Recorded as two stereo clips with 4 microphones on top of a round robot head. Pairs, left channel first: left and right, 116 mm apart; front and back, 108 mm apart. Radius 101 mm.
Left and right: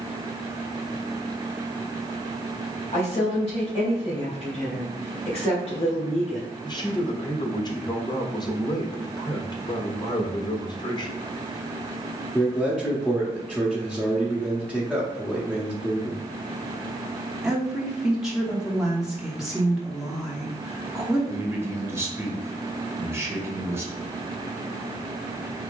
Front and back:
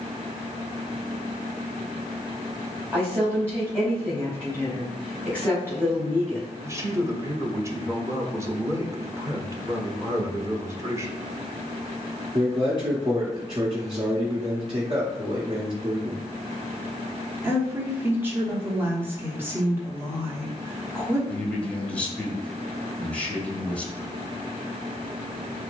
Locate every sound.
2.9 s a woman speaking: 115° left, 2 m
6.6 s a man speaking: 125° left, 1.4 m
12.3 s a man speaking: 170° left, 1.3 m
17.4 s a woman speaking: 170° right, 1.2 m
21.3 s a man speaking: 60° right, 1.4 m